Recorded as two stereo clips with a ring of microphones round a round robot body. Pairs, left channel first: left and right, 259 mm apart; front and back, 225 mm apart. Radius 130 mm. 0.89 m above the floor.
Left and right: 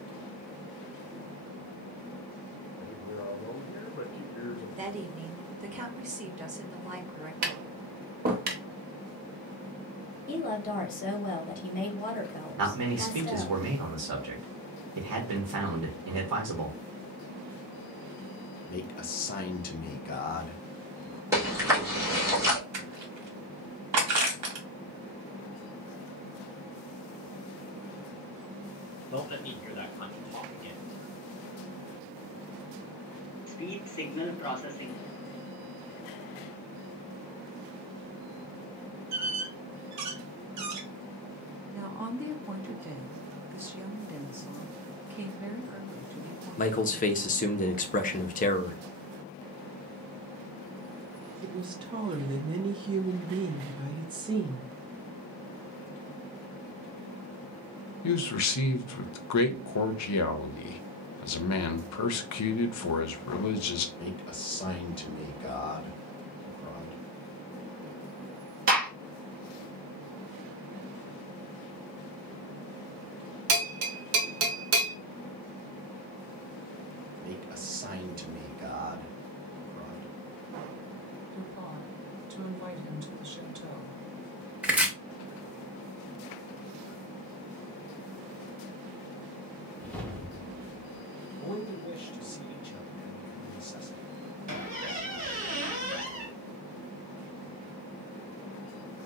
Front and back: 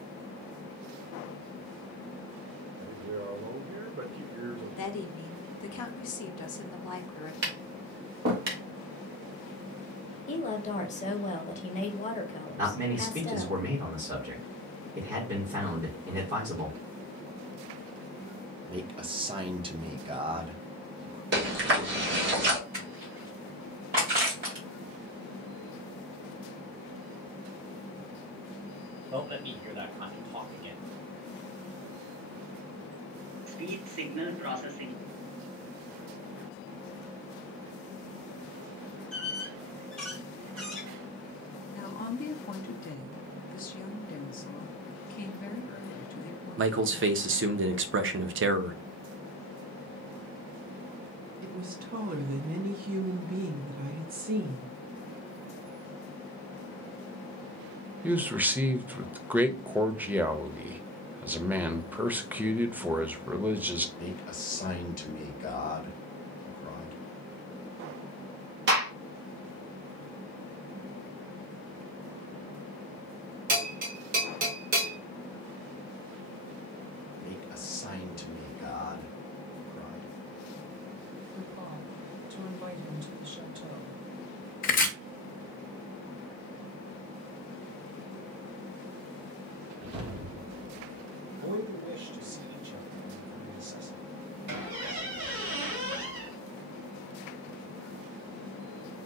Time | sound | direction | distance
2.8 | a man speaking | 145° left | 0.8 m
4.8 | a woman speaking | 25° right | 0.9 m
7.4 | tapping | 140° right | 0.9 m
10.3 | a woman speaking | 45° left | 1.0 m
12.6 | a man speaking | 120° right | 1.0 m
18.7 | a man speaking | 125° left | 0.5 m
21.3 | chewing | 165° right | 1.3 m
22.7 | crushing | 120° right | 1.3 m
29.1 | a man speaking | 135° left | 1.0 m
33.5 | a man speaking | 165° left | 2.5 m
39.1 | a squeak | 85° right | 0.8 m
41.7 | a woman speaking | 15° right | 0.6 m
46.6 | a man speaking | 150° left | 0.5 m
51.4 | a woman speaking | 155° right | 0.5 m
58.0 | a man speaking | 100° left | 0.6 m
64.0 | a man speaking | 30° left | 1.2 m
68.7 | a gunshot | 140° right | 0.8 m
73.5 | a bell | 125° right | 0.8 m
77.2 | a man speaking | 45° right | 0.9 m
81.3 | a woman speaking | 135° right | 1.5 m
84.6 | chopping | 10° right | 0.6 m
89.8 | a whoosh | 175° left | 0.8 m
91.4 | a man speaking | 160° left | 1.5 m
94.5 | a squeak | 150° right | 2 m